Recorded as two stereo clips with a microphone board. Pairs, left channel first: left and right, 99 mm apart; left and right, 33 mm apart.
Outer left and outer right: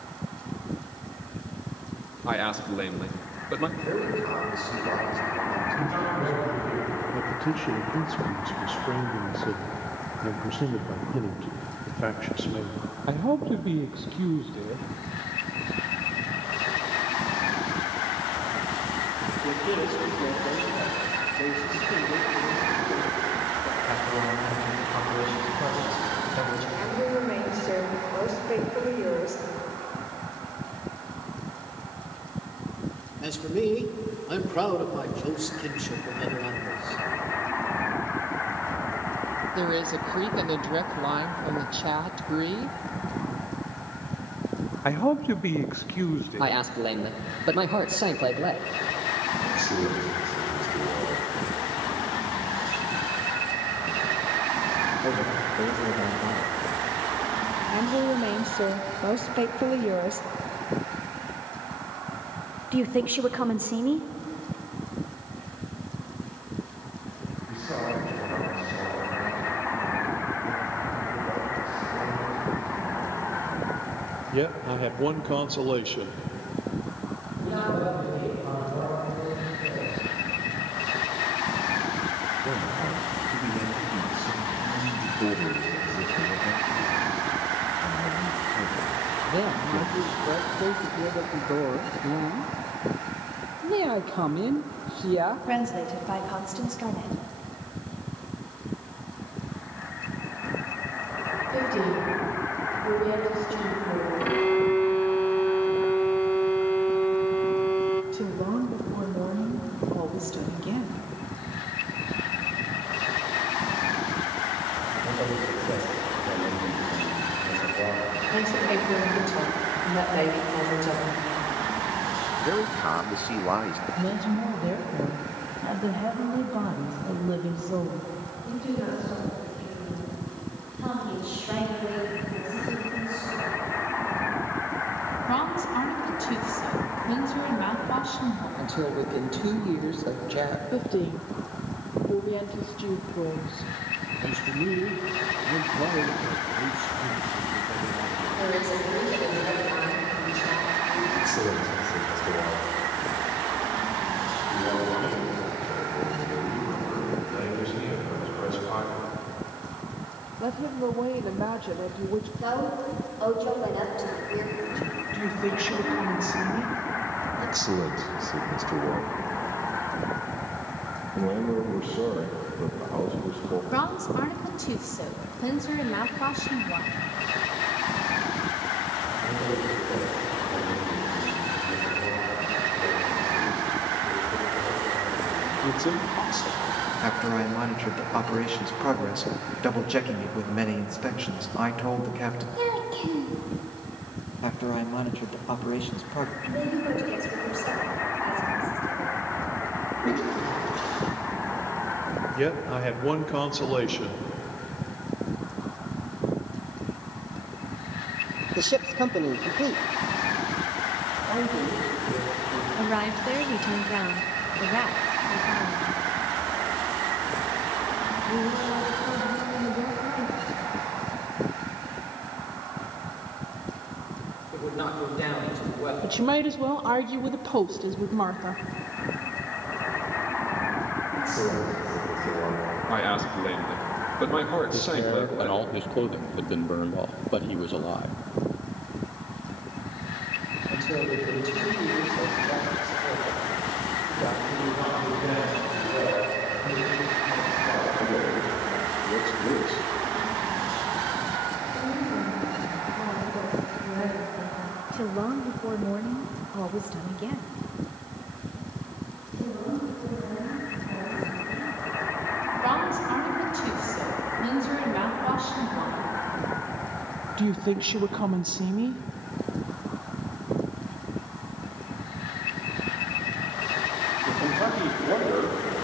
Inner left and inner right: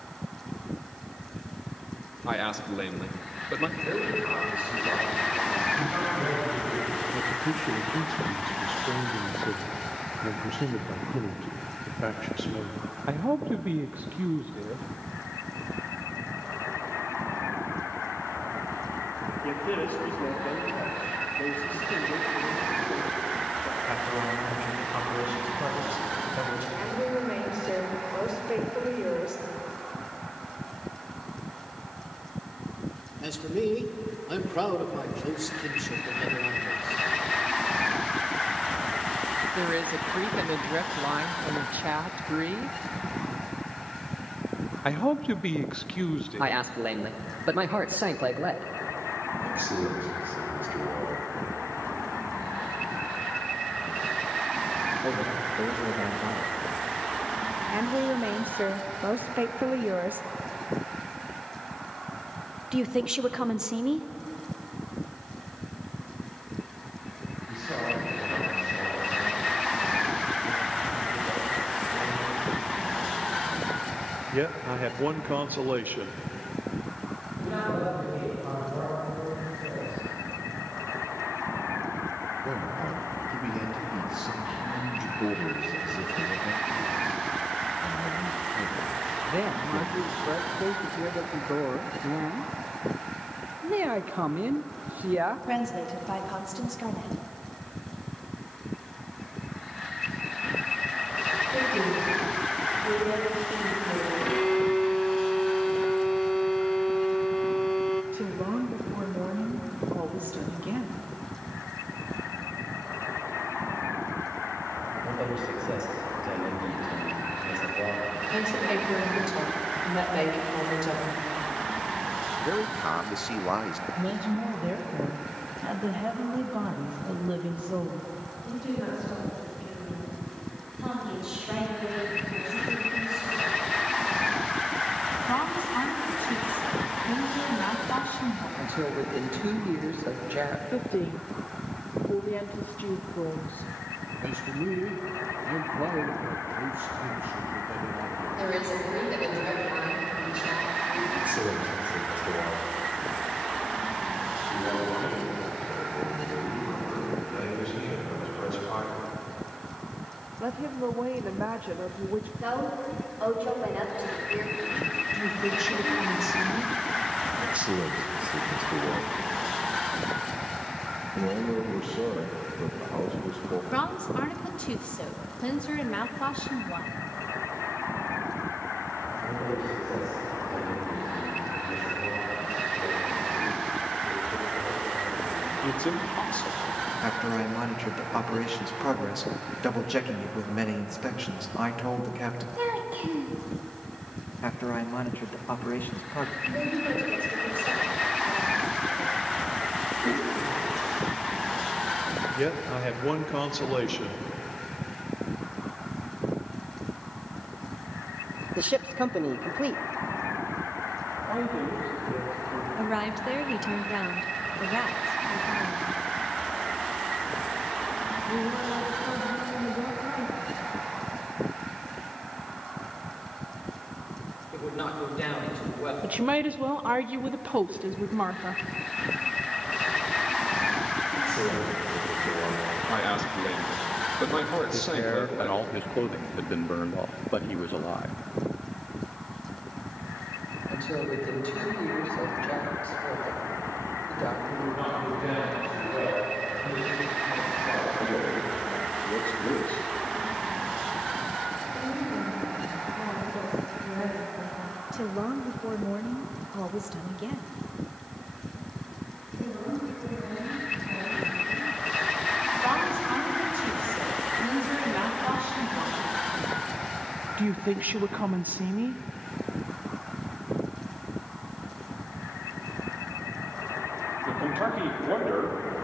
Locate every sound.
2.2 s a man speaking: 10° right (ahead or behind), 1.2 m
3.8 s a man speaking: 50° right (ahead or behind), 6 m
5.8 s a man speaking: 35° right (ahead or behind), 9 m
7.1 s a man speaking: 5° left (ahead or behind), 1.0 m
13.1 s a man speaking: 60° right (ahead or behind), 0.6 m
19.4 s a man speaking: 55° left (ahead or behind), 2.5 m
23.9 s a man speaking: 70° right (ahead or behind), 5.5 m
26.8 s a woman speaking: 25° right (ahead or behind), 4.5 m
33.2 s a man speaking: 5° left (ahead or behind), 1.9 m
39.5 s a woman speaking: 55° right (ahead or behind), 0.6 m
44.9 s a man speaking: 25° left (ahead or behind), 0.6 m
46.4 s a man speaking: 60° right (ahead or behind), 0.8 m
49.4 s a man speaking: 85° right, 4 m
55.0 s a man speaking: 85° right, 1.8 m
57.7 s a woman speaking: 65° right (ahead or behind), 0.7 m
62.7 s a woman speaking: 20° right (ahead or behind), 0.9 m
67.5 s a man speaking: 15° right (ahead or behind), 6 m
74.3 s a man speaking: 65° right (ahead or behind), 0.7 m
77.4 s a man speaking: 65° right (ahead or behind), 9 m
82.5 s a man speaking: 20° right (ahead or behind), 1.6 m
89.2 s a man speaking: 55° right (ahead or behind), 0.8 m
95.5 s a woman speaking: 10° right (ahead or behind), 2.5 m
101.5 s a woman speaking: 70° right (ahead or behind), 9 m
104.2 s a violin: 15° left (ahead or behind), 0.8 m
108.1 s a woman speaking: 70° right (ahead or behind), 2 m
115.0 s a man speaking: 30° right (ahead or behind), 6.5 m
118.3 s a woman speaking: 25° right (ahead or behind), 4.5 m
122.4 s a man speaking: 15° right (ahead or behind), 0.6 m
124.0 s a woman speaking: 45° right (ahead or behind), 1.7 m
128.4 s a woman speaking: 10° right (ahead or behind), 9 m
130.8 s a woman speaking: 25° right (ahead or behind), 5.5 m
135.3 s a woman speaking: 70° left (ahead or behind), 2.5 m
138.6 s a woman speaking: 70° right (ahead or behind), 1.7 m
140.7 s a woman speaking: 60° left (ahead or behind), 0.6 m
144.2 s a man speaking: 80° right, 1.0 m
148.4 s a woman speaking: 35° right (ahead or behind), 7 m
151.1 s a man speaking: 45° right (ahead or behind), 3.5 m
154.5 s a man speaking: 10° left (ahead or behind), 9.5 m
160.4 s a woman speaking: 55° right (ahead or behind), 0.6 m
162.4 s a woman speaking: 50° right (ahead or behind), 4.5 m
165.1 s a woman speaking: 15° right (ahead or behind), 3 m
167.4 s a man speaking: 40° right (ahead or behind), 1.3 m
171.2 s a man speaking: 20° right (ahead or behind), 1.4 m
173.7 s a woman speaking: 35° left (ahead or behind), 1.5 m
179.3 s a man speaking: 15° right (ahead or behind), 6.5 m
185.6 s a man speaking: 45° left (ahead or behind), 1.2 m
187.0 s a man speaking: 10° right (ahead or behind), 2 m
192.6 s a child speaking: 60° right (ahead or behind), 1.8 m
194.4 s a man speaking: 75° left (ahead or behind), 1.3 m
196.4 s a woman speaking: 85° right, 6 m
200.0 s a toilet flushing: 10° right (ahead or behind), 7.5 m
202.3 s a man speaking: centre (ahead or behind), 1.0 m
208.6 s a man speaking: 45° right (ahead or behind), 0.6 m
211.3 s a man speaking: 70° right (ahead or behind), 2.5 m
212.8 s a woman speaking: 10° right (ahead or behind), 0.8 m
218.3 s a woman speaking: 80° right, 2 m
224.5 s a man speaking: 30° left (ahead or behind), 5 m
226.0 s a woman speaking: 50° right (ahead or behind), 0.7 m
231.1 s a man speaking: 25° left (ahead or behind), 5 m
232.9 s a man speaking: 15° left (ahead or behind), 1.9 m
234.7 s a man speaking: 75° left (ahead or behind), 0.6 m
240.7 s a woman speaking: 40° left (ahead or behind), 4 m
244.5 s a man speaking: 35° right (ahead or behind), 9 m
248.0 s a man speaking: 55° left (ahead or behind), 2.5 m
251.7 s a woman speaking: 25° right (ahead or behind), 4.5 m
254.9 s a woman speaking: 15° right (ahead or behind), 1.4 m
259.3 s a woman speaking: 65° right (ahead or behind), 9.5 m
262.6 s a woman speaking: 75° right (ahead or behind), 4.5 m
267.4 s a woman speaking: 55° right (ahead or behind), 0.6 m
274.3 s a man speaking: 75° right (ahead or behind), 3.5 m